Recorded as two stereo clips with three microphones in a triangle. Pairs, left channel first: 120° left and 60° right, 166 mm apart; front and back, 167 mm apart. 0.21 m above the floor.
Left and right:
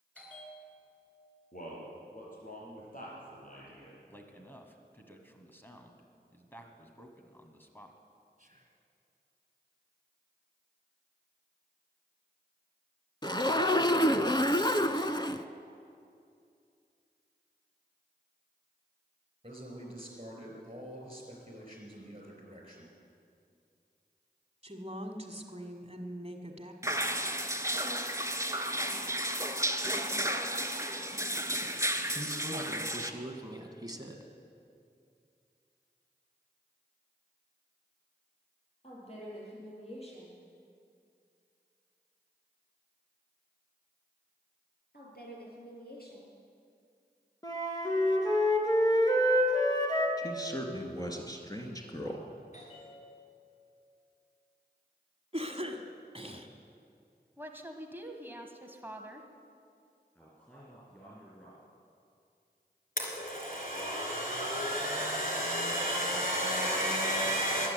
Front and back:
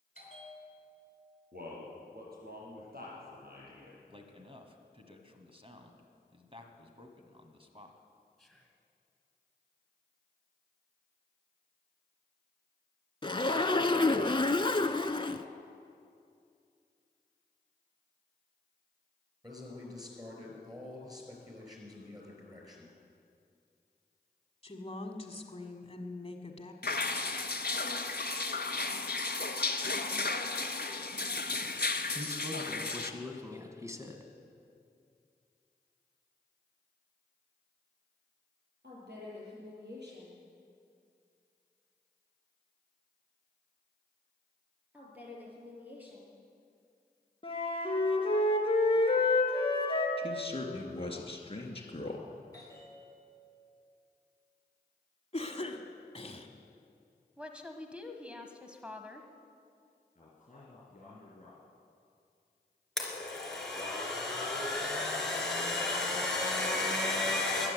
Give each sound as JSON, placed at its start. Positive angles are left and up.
{"t": 0.1, "sound": "a bell", "azimuth_deg": 40, "distance_m": 3.5}
{"t": 1.5, "sound": "a man speaking", "azimuth_deg": 155, "distance_m": 5.5}
{"t": 4.1, "sound": "a man speaking", "azimuth_deg": -170, "distance_m": 1.5}
{"t": 8.4, "sound": "whispering", "azimuth_deg": -90, "distance_m": 2.5}
{"t": 13.2, "sound": "a zipper", "azimuth_deg": 55, "distance_m": 0.6}
{"t": 19.4, "sound": "a man speaking", "azimuth_deg": -115, "distance_m": 4.5}
{"t": 24.6, "sound": "a woman speaking", "azimuth_deg": -35, "distance_m": 1.5}
{"t": 26.8, "sound": "dripping", "azimuth_deg": 15, "distance_m": 0.9}
{"t": 32.1, "sound": "a man speaking", "azimuth_deg": -115, "distance_m": 1.5}
{"t": 38.8, "sound": "a woman speaking", "azimuth_deg": 175, "distance_m": 7.0}
{"t": 44.9, "sound": "a woman speaking", "azimuth_deg": 100, "distance_m": 5.0}
{"t": 47.4, "sound": "a flute", "azimuth_deg": 55, "distance_m": 2.0}
{"t": 50.2, "sound": "a man speaking", "azimuth_deg": 55, "distance_m": 2.5}
{"t": 52.5, "sound": "a bell", "azimuth_deg": 70, "distance_m": 4.0}
{"t": 55.3, "sound": "a cough", "azimuth_deg": -30, "distance_m": 1.4}
{"t": 57.4, "sound": "a woman speaking", "azimuth_deg": -110, "distance_m": 1.2}
{"t": 60.1, "sound": "a man speaking", "azimuth_deg": 40, "distance_m": 4.5}
{"t": 63.0, "sound": "a blender", "azimuth_deg": 85, "distance_m": 3.0}